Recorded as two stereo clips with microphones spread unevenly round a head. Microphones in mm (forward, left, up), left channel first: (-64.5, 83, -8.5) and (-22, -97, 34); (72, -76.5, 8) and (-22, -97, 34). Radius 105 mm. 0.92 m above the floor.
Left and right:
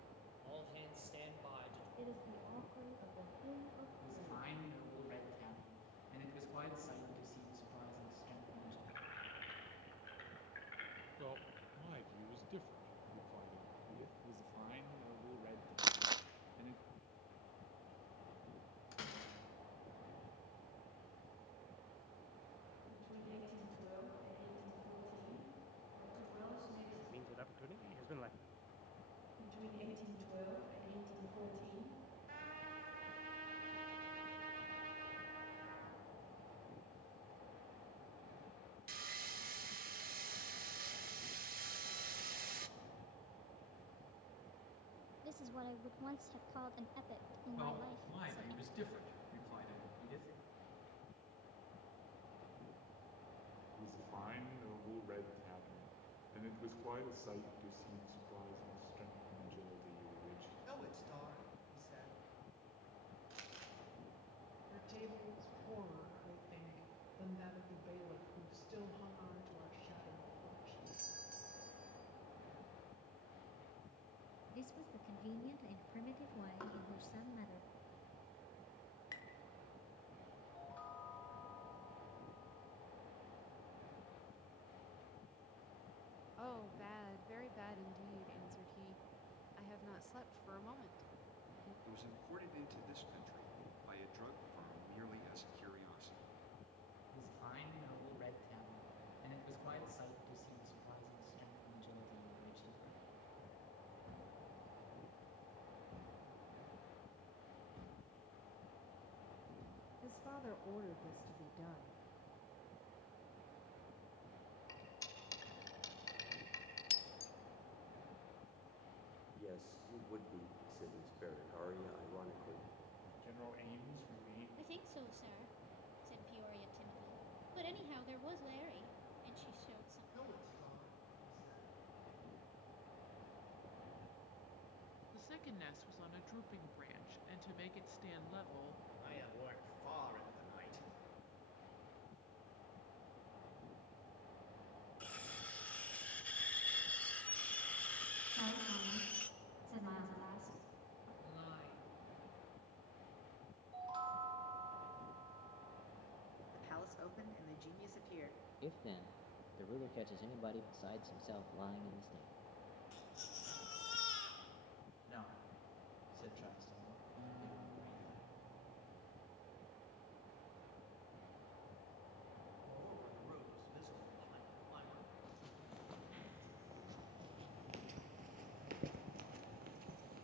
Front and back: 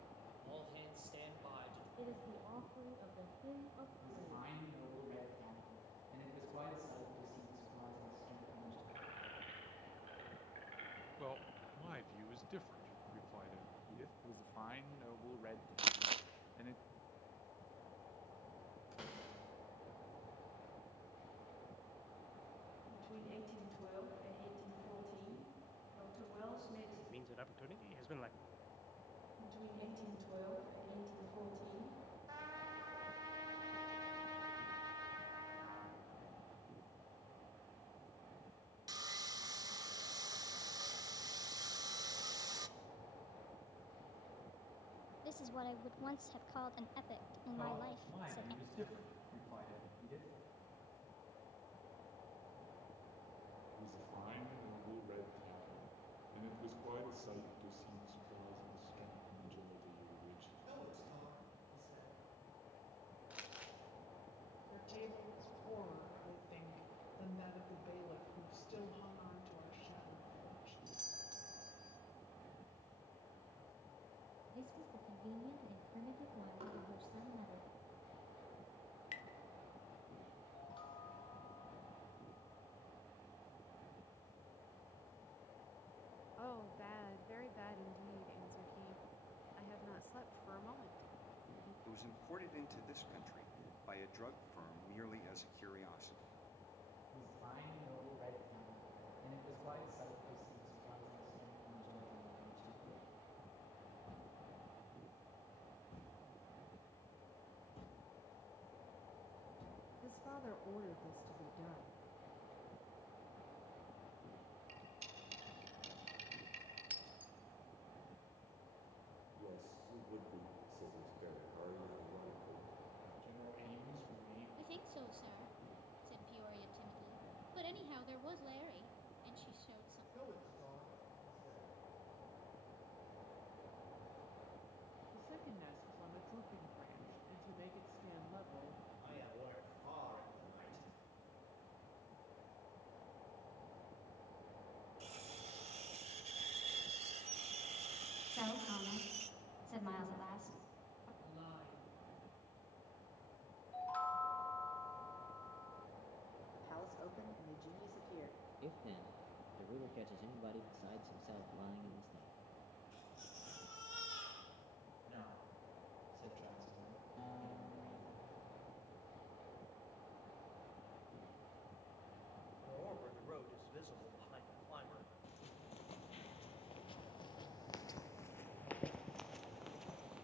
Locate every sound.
0.4 s a man speaking: 135° right, 3.5 m
2.0 s a woman speaking: 125° right, 1.9 m
4.0 s a man speaking: 145° left, 8.5 m
8.9 s keys jangling: 175° left, 9 m
11.2 s a man speaking: 45° right, 0.8 m
14.2 s a man speaking: 25° right, 1.0 m
15.8 s crumpling: 145° right, 0.6 m
18.9 s a door slam: 105° left, 2.5 m
22.9 s a woman speaking: 80° right, 7.5 m
27.1 s a man speaking: 20° left, 0.8 m
29.4 s a woman speaking: 125° right, 7 m
32.3 s a trumpet: 120° right, 4.5 m
38.9 s sawing: 115° right, 1.0 m
45.2 s a woman speaking: straight ahead, 0.5 m
47.6 s a man speaking: 110° left, 6.5 m
53.8 s a man speaking: 160° right, 4 m
60.6 s a man speaking: 170° right, 5.5 m
63.3 s crumpling: 90° right, 4 m
64.7 s a woman speaking: 5° right, 3.5 m
70.9 s a doorbell: 120° right, 2.5 m
74.5 s a woman speaking: 135° left, 1.6 m
76.6 s knocking: 170° right, 7.5 m
79.1 s tapping: 25° left, 0.9 m
80.5 s a chime: 25° left, 2.0 m
86.4 s a woman speaking: 35° left, 0.5 m
91.8 s a man speaking: 45° right, 1.9 m
97.1 s a man speaking: 120° left, 6 m
104.1 s a thud: 5° right, 4.5 m
110.0 s a woman speaking: 45° left, 1.0 m
114.7 s cutlery clinking: 175° left, 3.5 m
116.9 s breaking glass: 160° left, 0.6 m
119.4 s a man speaking: 170° right, 3 m
123.2 s a man speaking: straight behind, 5.5 m
124.6 s a woman speaking: 135° right, 1.7 m
130.1 s a man speaking: 105° left, 4.5 m
135.1 s a woman speaking: 115° left, 1.1 m
139.0 s a man speaking: 140° left, 4 m
145.0 s cutlery clinking: 175° right, 1.0 m
148.3 s a woman speaking: 70° right, 8 m
151.2 s a woman speaking: 130° left, 4 m
153.7 s a chime: 10° right, 0.9 m
156.5 s a man speaking: 70° left, 2.0 m
158.6 s a man speaking: 155° left, 1.0 m
162.9 s a baby crying: 95° left, 5 m
165.1 s a man speaking: 165° left, 6.5 m
167.2 s a guitar: 75° right, 5 m
172.6 s a man speaking: 55° right, 5 m
175.2 s footsteps: 10° left, 2 m; by 180.2 s 100° right, 1.9 m